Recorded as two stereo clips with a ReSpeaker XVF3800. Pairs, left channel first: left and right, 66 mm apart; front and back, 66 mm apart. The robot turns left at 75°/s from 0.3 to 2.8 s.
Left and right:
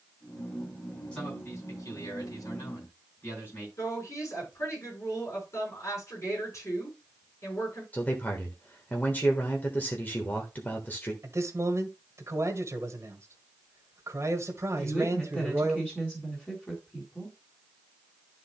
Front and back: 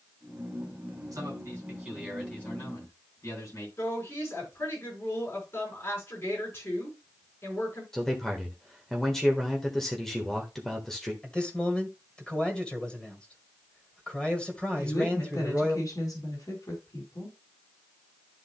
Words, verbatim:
Some of these peculiarities are known. The others may... So he's a pretty good rule of thumb astrogator too. And we're... So they parted, and when she arrived at the city, she walked about the street. At this moment, the coadjutor was announced. A cry of surprise ran through the royal... education is a benefit for the people?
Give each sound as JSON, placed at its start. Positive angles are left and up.
{"t": 1.1, "sound": "a man speaking", "azimuth_deg": 165, "distance_m": 4.0}
{"t": 3.8, "sound": "a woman speaking", "azimuth_deg": 45, "distance_m": 5.0}
{"t": 7.9, "sound": "a man speaking", "azimuth_deg": 75, "distance_m": 1.3}
{"t": 11.2, "sound": "a man speaking", "azimuth_deg": -70, "distance_m": 1.7}
{"t": 14.8, "sound": "a woman speaking", "azimuth_deg": 20, "distance_m": 3.5}